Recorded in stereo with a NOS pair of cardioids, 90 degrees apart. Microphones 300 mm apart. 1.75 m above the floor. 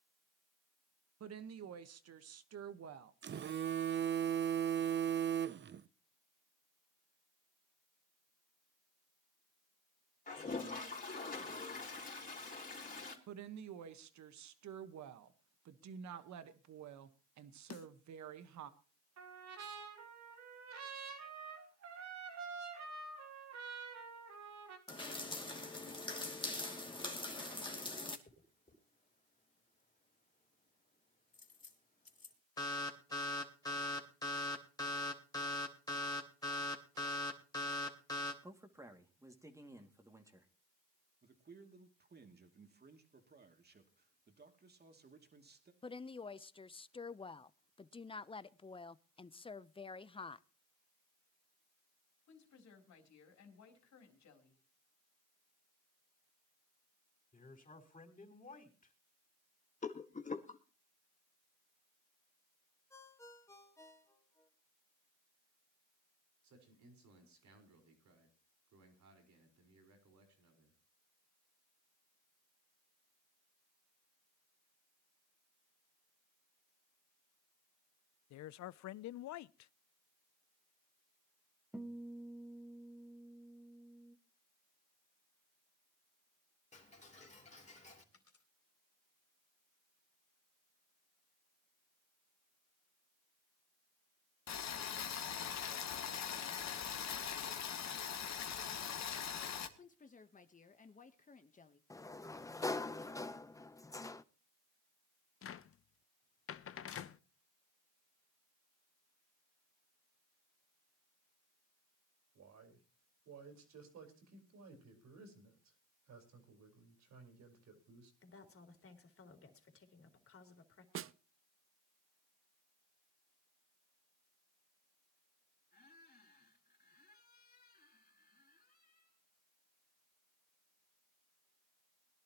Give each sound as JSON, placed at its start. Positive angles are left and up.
{"t": 1.2, "sound": "a woman speaking", "azimuth_deg": -55, "distance_m": 1.4}
{"t": 3.2, "sound": "a phone buzzing", "azimuth_deg": -40, "distance_m": 0.7}
{"t": 10.3, "sound": "a toilet flushing", "azimuth_deg": 30, "distance_m": 4.5}
{"t": 13.3, "sound": "a woman speaking", "azimuth_deg": -70, "distance_m": 1.4}
{"t": 17.7, "sound": "a snare drum", "azimuth_deg": 55, "distance_m": 1.5}
{"t": 19.2, "sound": "a trumpet", "azimuth_deg": -70, "distance_m": 5.0}
{"t": 24.9, "sound": "dripping", "azimuth_deg": 15, "distance_m": 2.5}
{"t": 28.3, "sound": "a dropped coin", "azimuth_deg": 25, "distance_m": 5.0}
{"t": 32.6, "sound": "an alarm", "azimuth_deg": 15, "distance_m": 3.0}
{"t": 38.4, "sound": "a man speaking", "azimuth_deg": -10, "distance_m": 2.5}
{"t": 41.2, "sound": "a man speaking", "azimuth_deg": -35, "distance_m": 2.5}
{"t": 45.8, "sound": "a woman speaking", "azimuth_deg": 20, "distance_m": 0.7}
{"t": 52.3, "sound": "a woman speaking", "azimuth_deg": 65, "distance_m": 3.5}
{"t": 57.3, "sound": "a man speaking", "azimuth_deg": 30, "distance_m": 5.0}
{"t": 59.8, "sound": "a rattle", "azimuth_deg": 25, "distance_m": 1.8}
{"t": 62.9, "sound": "a ringtone", "azimuth_deg": 10, "distance_m": 2.0}
{"t": 66.4, "sound": "a man speaking", "azimuth_deg": -65, "distance_m": 5.0}
{"t": 78.3, "sound": "a man speaking", "azimuth_deg": 70, "distance_m": 0.6}
{"t": 81.7, "sound": "a guitar", "azimuth_deg": -5, "distance_m": 1.4}
{"t": 86.7, "sound": "ticking", "azimuth_deg": 25, "distance_m": 3.5}
{"t": 88.1, "sound": "a dropped coin", "azimuth_deg": 50, "distance_m": 4.0}
{"t": 94.5, "sound": "boiling", "azimuth_deg": 60, "distance_m": 2.0}
{"t": 99.8, "sound": "a woman speaking", "azimuth_deg": 25, "distance_m": 1.1}
{"t": 101.9, "sound": "a sliding door", "azimuth_deg": 10, "distance_m": 0.6}
{"t": 105.4, "sound": "a cupboard door", "azimuth_deg": 45, "distance_m": 0.8}
{"t": 112.3, "sound": "a man speaking", "azimuth_deg": -65, "distance_m": 4.5}
{"t": 118.2, "sound": "a woman speaking", "azimuth_deg": 45, "distance_m": 4.0}
{"t": 121.0, "sound": "a snare drum", "azimuth_deg": -45, "distance_m": 0.6}
{"t": 125.7, "sound": "a squeak", "azimuth_deg": 30, "distance_m": 5.0}